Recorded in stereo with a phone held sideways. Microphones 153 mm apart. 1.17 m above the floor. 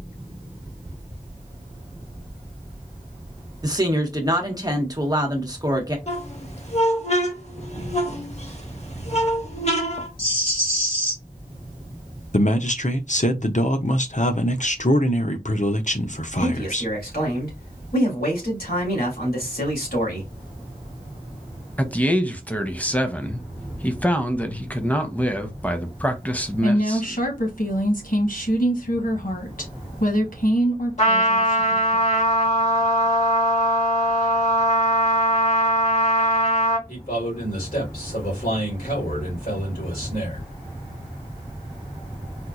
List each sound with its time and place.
3.6 s a woman speaking: 25° right (ahead or behind), 1.0 m
6.1 s a squeak: 45° left (ahead or behind), 0.8 m
10.2 s a rattle: 75° left (ahead or behind), 2.5 m
12.3 s a man speaking: 55° left (ahead or behind), 0.5 m
16.4 s a man speaking: 80° left, 2.5 m
21.8 s a man speaking: 10° left (ahead or behind), 0.7 m
26.6 s a woman speaking: 65° left (ahead or behind), 1.2 m
31.0 s a trumpet: 50° left (ahead or behind), 1.8 m
36.9 s a man speaking: 70° left (ahead or behind), 2.5 m